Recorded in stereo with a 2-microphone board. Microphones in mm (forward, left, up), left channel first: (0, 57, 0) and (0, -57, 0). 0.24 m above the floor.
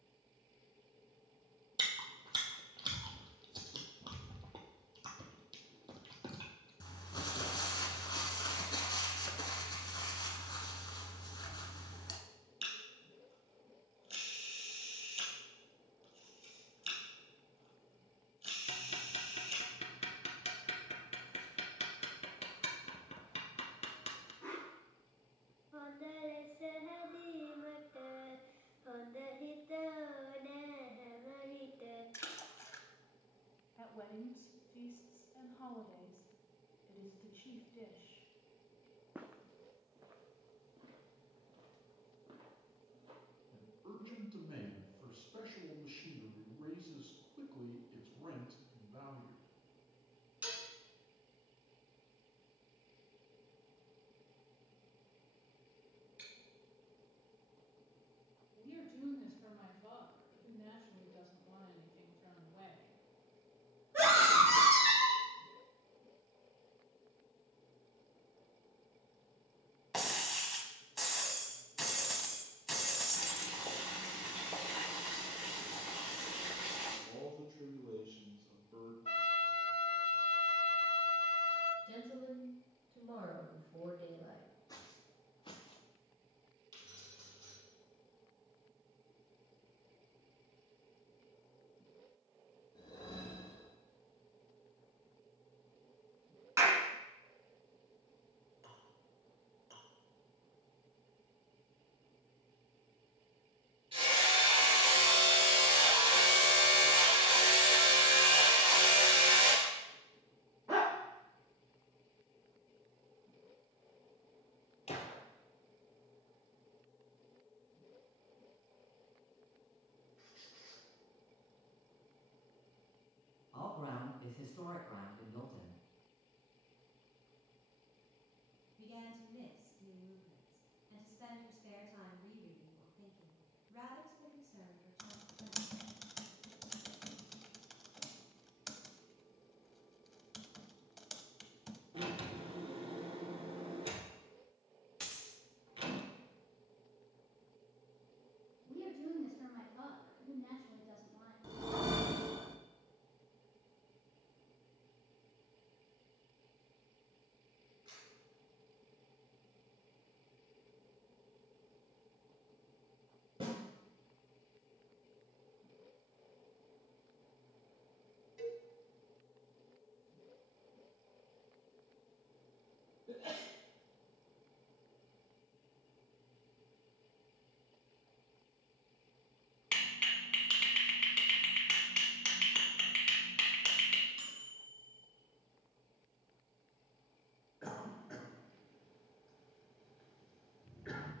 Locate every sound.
1.8 s chewing: 40° right (ahead or behind), 1.2 m
6.8 s crumpling: 40° left (ahead or behind), 0.7 m
12.6 s a camera shutter: 65° right (ahead or behind), 3 m
18.7 s ticking: 80° left, 0.9 m
24.4 s a whoosh: 15° left (ahead or behind), 2 m
25.7 s singing: 15° right (ahead or behind), 1.2 m
32.1 s a splash: 25° left (ahead or behind), 0.7 m
33.8 s a woman speaking: 20° left (ahead or behind), 1.0 m
39.1 s footsteps: 15° right (ahead or behind), 0.7 m; by 43.2 s 50° right (ahead or behind), 2.5 m
43.5 s a man speaking: 50° right (ahead or behind), 2 m
50.4 s dishes clattering: 15° right (ahead or behind), 1.5 m
56.2 s chewing: 15° right (ahead or behind), 2.5 m
58.5 s a woman speaking: 25° right (ahead or behind), 4 m
63.9 s a scream: 20° right (ahead or behind), 4 m
69.9 s breaking glass: centre (ahead or behind), 1.1 m
73.2 s boiling: 10° right (ahead or behind), 4 m
77.0 s a man speaking: 40° right (ahead or behind), 2.5 m
79.0 s a trumpet: 75° left (ahead or behind), 0.6 m
81.8 s a woman speaking: 50° right (ahead or behind), 4 m
84.7 s footsteps: 35° left (ahead or behind), 1.4 m; by 85.9 s 60° left (ahead or behind), 0.9 m
86.7 s keys jangling: 40° right (ahead or behind), 3.5 m
92.8 s a whoosh: 40° left (ahead or behind), 1.3 m
96.6 s a clap: 25° right (ahead or behind), 1.5 m
98.6 s a clink: 30° right (ahead or behind), 2.5 m
103.9 s hammering: 50° right (ahead or behind), 3 m
110.7 s a dog barking: 30° right (ahead or behind), 3.5 m
114.9 s a gunshot: 80° left, 1.6 m
120.2 s a squeak: 5° right (ahead or behind), 4 m
123.5 s a man speaking: 40° left (ahead or behind), 2 m
128.8 s a woman speaking: 30° right (ahead or behind), 3 m
135.0 s typing on a keyboard: centre (ahead or behind), 0.6 m
141.9 s a sliding door: 55° right (ahead or behind), 1.0 m
145.0 s a dropped coin: 5° left (ahead or behind), 2.0 m
148.7 s a woman speaking: 25° right (ahead or behind), 2.5 m
151.4 s a whoosh: 35° right (ahead or behind), 0.6 m
157.8 s a camera shutter: 40° right (ahead or behind), 3 m
163.4 s a snare drum: 50° right (ahead or behind), 3.5 m
168.4 s a cowbell: 5° right (ahead or behind), 2.0 m
173.1 s a sneeze: 45° right (ahead or behind), 4 m
179.7 s a clap: 10° left (ahead or behind), 1.5 m
184.2 s a microwave: 50° right (ahead or behind), 1.4 m
187.6 s a cough: 5° left (ahead or behind), 1.5 m